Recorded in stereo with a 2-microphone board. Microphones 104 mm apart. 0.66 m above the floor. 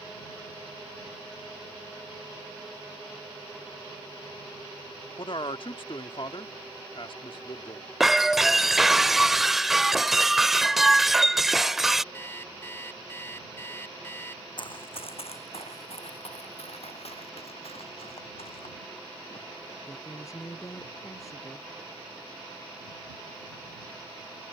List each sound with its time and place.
5.2 s a man speaking: 55° left (ahead or behind)
8.0 s breaking glass: centre (ahead or behind)
12.1 s an alarm clock: 25° left (ahead or behind)
14.6 s running footsteps: 50° left (ahead or behind); by 19.8 s 65° left (ahead or behind)
19.9 s a woman speaking: 30° left (ahead or behind)